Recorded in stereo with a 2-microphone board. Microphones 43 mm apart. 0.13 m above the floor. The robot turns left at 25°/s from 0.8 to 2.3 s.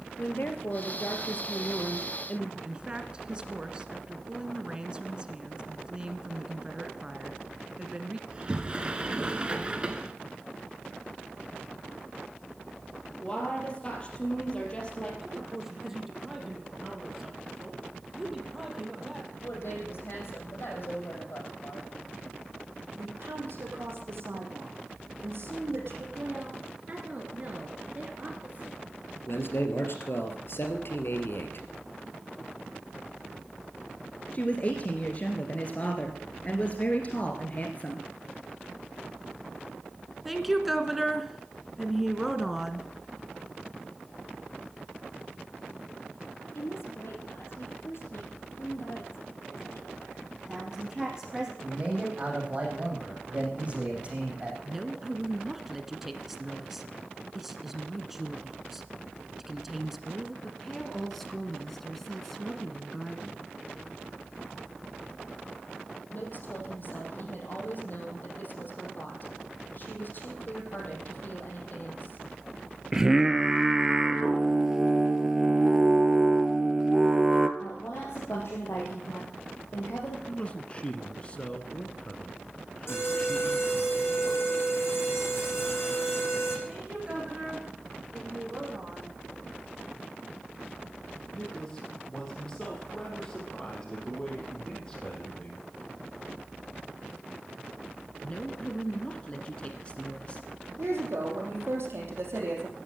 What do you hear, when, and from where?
0.2 s a woman speaking: 60° left, 2.5 m; by 2.5 s 20° left, 2.5 m
2.6 s a woman speaking: 20° right (ahead or behind), 1.6 m
8.3 s a sliding door: 25° right (ahead or behind), 1.3 m
13.2 s a woman speaking: 25° left (ahead or behind), 4 m
15.2 s a man speaking: 10° right (ahead or behind), 4 m
19.4 s a woman speaking: 65° left (ahead or behind), 6.5 m
23.0 s a woman speaking: 65° right (ahead or behind), 5.5 m
26.1 s a woman speaking: 35° right (ahead or behind), 2 m
29.3 s a man speaking: 60° left (ahead or behind), 3 m
34.3 s a woman speaking: 35° left (ahead or behind), 1.8 m
40.2 s a woman speaking: centre (ahead or behind), 1.6 m
46.5 s a woman speaking: 70° left (ahead or behind), 4.5 m
50.3 s a woman speaking: 15° right (ahead or behind), 6 m
51.6 s a man speaking: 30° right (ahead or behind), 7.5 m
54.6 s a woman speaking: 5° right (ahead or behind), 1.2 m
60.4 s a woman speaking: 5° left (ahead or behind), 1.5 m
66.1 s a woman speaking: 50° left (ahead or behind), 5 m
72.9 s singing: 15° right (ahead or behind), 0.9 m
77.6 s a woman speaking: 75° left (ahead or behind), 4.5 m
80.3 s a man speaking: 30° left (ahead or behind), 1.5 m
82.9 s an alarm: 70° left (ahead or behind), 8.5 m
86.7 s a woman speaking: 25° right (ahead or behind), 7 m
91.3 s a man speaking: 20° left (ahead or behind), 4 m
98.2 s a woman speaking: 30° left (ahead or behind), 1.5 m
100.8 s a woman speaking: 70° right (ahead or behind), 4.5 m